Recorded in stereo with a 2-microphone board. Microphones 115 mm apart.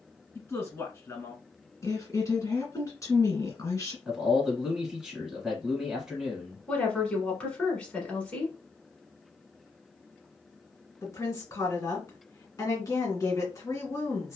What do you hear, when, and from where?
0.3 s a man speaking: 20° left (ahead or behind), 2.0 m
1.8 s a woman speaking: 25° left (ahead or behind), 1.8 m
4.0 s a man speaking: 5° right (ahead or behind), 1.5 m
6.7 s a woman speaking: 10° left (ahead or behind), 1.2 m
11.0 s a woman speaking: 25° left (ahead or behind), 1.8 m